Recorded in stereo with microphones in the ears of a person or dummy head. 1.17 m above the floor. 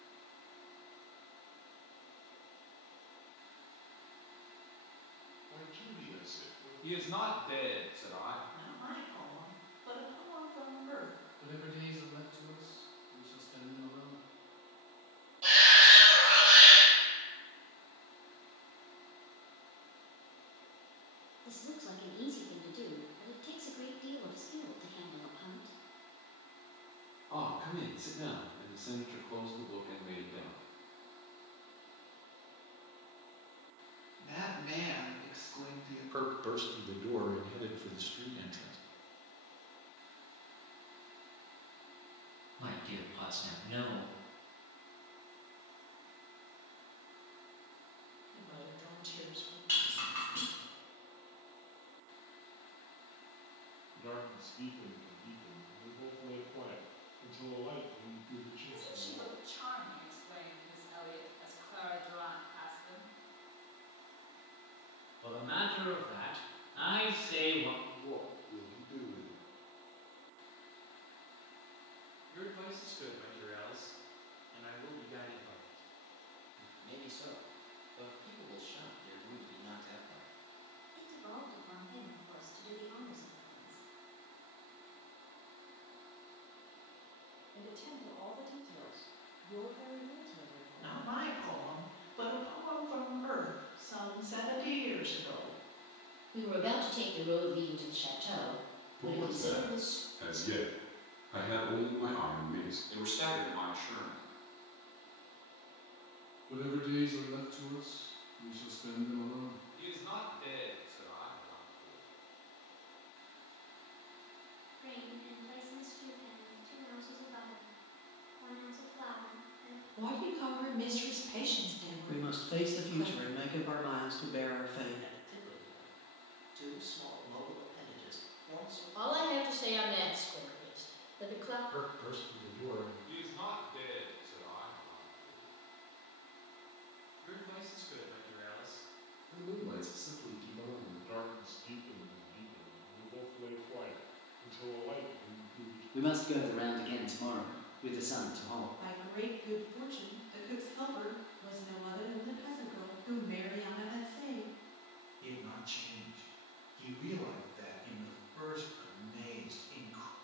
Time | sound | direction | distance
5.5 | a man speaking | 5° left (ahead or behind) | 0.6 m
6.8 | a man speaking | 20° left (ahead or behind) | 0.8 m
8.5 | a woman speaking | 60° right (ahead or behind) | 1.3 m
11.4 | a man speaking | 30° right (ahead or behind) | 1.0 m
15.4 | a shout | 40° right (ahead or behind) | 1.7 m
21.4 | a woman speaking | 60° left (ahead or behind) | 0.6 m
27.3 | a man speaking | 10° left (ahead or behind) | 0.9 m
34.2 | a woman speaking | 55° right (ahead or behind) | 1.0 m
36.1 | a man speaking | 20° right (ahead or behind) | 0.5 m
42.6 | a man speaking | 70° right (ahead or behind) | 1.9 m
48.3 | a woman speaking | 25° right (ahead or behind) | 1.4 m
49.7 | a rattle | 10° right (ahead or behind) | 0.9 m
54.0 | a man speaking | 20° left (ahead or behind) | 0.8 m
58.7 | a woman speaking | 35° right (ahead or behind) | 1.6 m
65.2 | a man speaking | 65° right (ahead or behind) | 1.9 m
67.8 | a man speaking | 30° left (ahead or behind) | 0.9 m
72.3 | a man speaking | 35° right (ahead or behind) | 1.2 m
76.8 | a man speaking | 45° right (ahead or behind) | 1.5 m
81.0 | a woman speaking | 60° right (ahead or behind) | 1.4 m
87.5 | a woman speaking | 35° right (ahead or behind) | 1.7 m
90.8 | a woman speaking | 45° right (ahead or behind) | 1.3 m
96.3 | a woman speaking | 35° right (ahead or behind) | 0.6 m
99.0 | a man speaking | 25° right (ahead or behind) | 1.8 m
102.9 | a man speaking | 35° right (ahead or behind) | 1.0 m
106.5 | a man speaking | 40° right (ahead or behind) | 1.0 m
109.8 | a man speaking | 45° right (ahead or behind) | 1.2 m
114.8 | a woman speaking | 60° right (ahead or behind) | 1.5 m
120.0 | a woman speaking | 45° right (ahead or behind) | 1.0 m
122.1 | a man speaking | 35° left (ahead or behind) | 0.6 m
125.0 | a man speaking | 40° right (ahead or behind) | 0.6 m
128.9 | a woman speaking | 15° right (ahead or behind) | 0.7 m
131.7 | a man speaking | 65° right (ahead or behind) | 2.0 m
133.1 | a man speaking | 5° right (ahead or behind) | 0.6 m
137.2 | a man speaking | 25° right (ahead or behind) | 1.6 m
139.3 | a man speaking | 20° right (ahead or behind) | 0.8 m
141.0 | a man speaking | 40° right (ahead or behind) | 1.5 m
145.9 | a man speaking | 25° left (ahead or behind) | 0.6 m
148.8 | a woman speaking | 70° right (ahead or behind) | 1.8 m
155.2 | a man speaking | 20° right (ahead or behind) | 1.1 m